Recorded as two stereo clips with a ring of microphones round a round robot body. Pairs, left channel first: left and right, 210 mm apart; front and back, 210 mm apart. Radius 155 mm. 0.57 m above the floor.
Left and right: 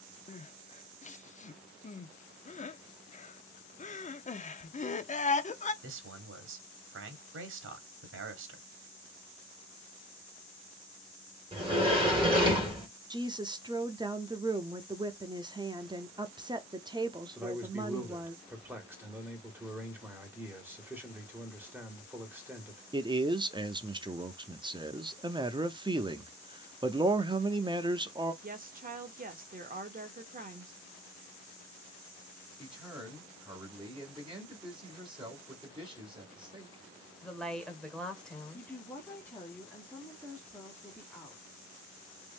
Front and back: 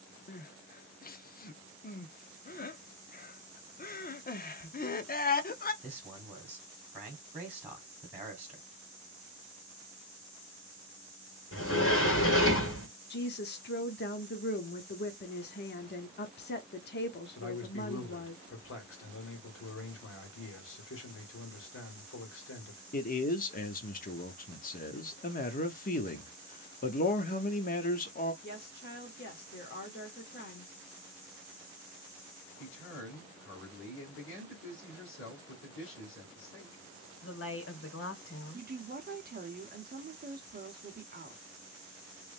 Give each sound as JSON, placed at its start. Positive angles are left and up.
{"t": 0.3, "sound": "crying", "azimuth_deg": 40, "distance_m": 0.8}
{"t": 5.8, "sound": "a man speaking", "azimuth_deg": -95, "distance_m": 1.3}
{"t": 11.5, "sound": "a sliding door", "azimuth_deg": -25, "distance_m": 2.0}
{"t": 13.1, "sound": "a woman speaking", "azimuth_deg": -25, "distance_m": 0.9}
{"t": 17.4, "sound": "a man speaking", "azimuth_deg": -10, "distance_m": 2.0}
{"t": 22.9, "sound": "a man speaking", "azimuth_deg": -30, "distance_m": 0.9}
{"t": 28.4, "sound": "a woman speaking", "azimuth_deg": -45, "distance_m": 1.3}
{"t": 32.6, "sound": "a man speaking", "azimuth_deg": -25, "distance_m": 2.5}
{"t": 37.2, "sound": "a woman speaking", "azimuth_deg": 5, "distance_m": 2.0}
{"t": 38.5, "sound": "a woman speaking", "azimuth_deg": 170, "distance_m": 1.5}